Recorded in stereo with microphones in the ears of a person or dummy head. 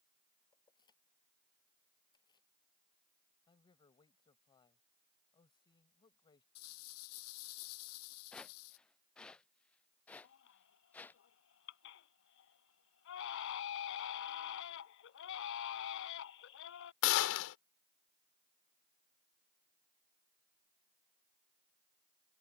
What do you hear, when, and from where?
0.5 s keys jangling: 25° left (ahead or behind)
3.5 s a man speaking: 25° left (ahead or behind)
6.5 s a rattle: 85° left
8.3 s footsteps: 5° left (ahead or behind); by 11.2 s 10° left (ahead or behind)
10.2 s a baby crying: 70° left (ahead or behind)
17.0 s a gunshot: 70° left (ahead or behind)